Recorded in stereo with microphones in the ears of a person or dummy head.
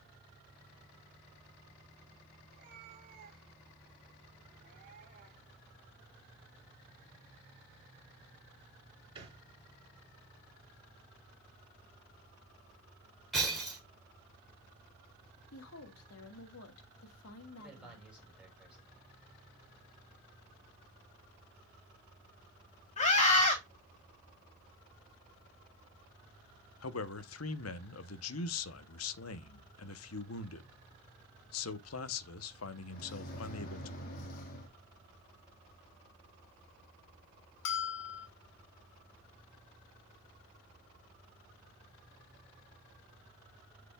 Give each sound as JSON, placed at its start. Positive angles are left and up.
{"t": 2.5, "sound": "a cat meowing", "side_deg": -55, "distance_m": 3.0}
{"t": 9.2, "sound": "a thud", "side_deg": -30, "distance_m": 3.0}
{"t": 13.3, "sound": "breaking glass", "side_deg": 0, "distance_m": 1.0}
{"t": 15.5, "sound": "a woman speaking", "side_deg": 80, "distance_m": 1.6}
{"t": 17.6, "sound": "a man speaking", "side_deg": -5, "distance_m": 5.5}
{"t": 23.0, "sound": "a scream", "side_deg": 40, "distance_m": 3.0}
{"t": 26.8, "sound": "a man speaking", "side_deg": 75, "distance_m": 0.8}
{"t": 32.9, "sound": "a microwave", "side_deg": 45, "distance_m": 1.7}
{"t": 37.6, "sound": "a bell", "side_deg": 60, "distance_m": 1.5}